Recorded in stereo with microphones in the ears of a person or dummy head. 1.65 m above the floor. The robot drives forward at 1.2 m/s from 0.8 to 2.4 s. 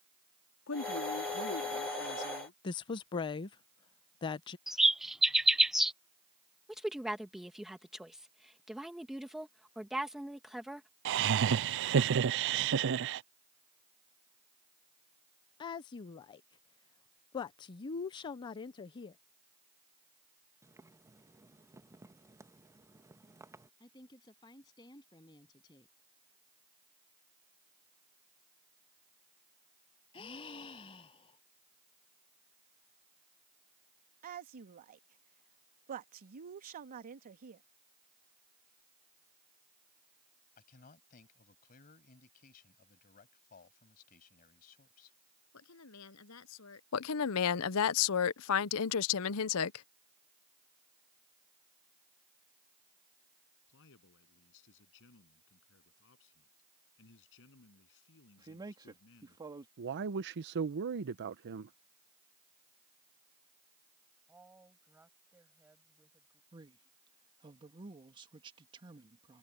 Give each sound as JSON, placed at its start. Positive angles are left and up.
{"t": 0.7, "sound": "a woman speaking", "side_deg": 80}
{"t": 2.6, "sound": "a woman speaking", "side_deg": 30}
{"t": 4.7, "sound": "a bird", "side_deg": -5}
{"t": 6.7, "sound": "a woman speaking", "side_deg": -5}
{"t": 11.1, "sound": "laughter", "side_deg": -70}
{"t": 15.6, "sound": "a woman speaking", "side_deg": 25}
{"t": 20.6, "sound": "boiling", "side_deg": -10}
{"t": 23.8, "sound": "a woman speaking", "side_deg": 25}
{"t": 30.1, "sound": "a gasp", "side_deg": 30}
{"t": 34.2, "sound": "a woman speaking", "side_deg": -45}
{"t": 40.6, "sound": "a man speaking", "side_deg": 45}
{"t": 45.5, "sound": "a woman speaking", "side_deg": 85}
{"t": 46.9, "sound": "a woman speaking", "side_deg": 80}
{"t": 53.7, "sound": "a man speaking", "side_deg": 70}
{"t": 58.4, "sound": "a man speaking", "side_deg": -20}
{"t": 59.8, "sound": "a woman speaking", "side_deg": -60}
{"t": 64.3, "sound": "a woman speaking", "side_deg": -10}
{"t": 66.5, "sound": "a man speaking", "side_deg": -30}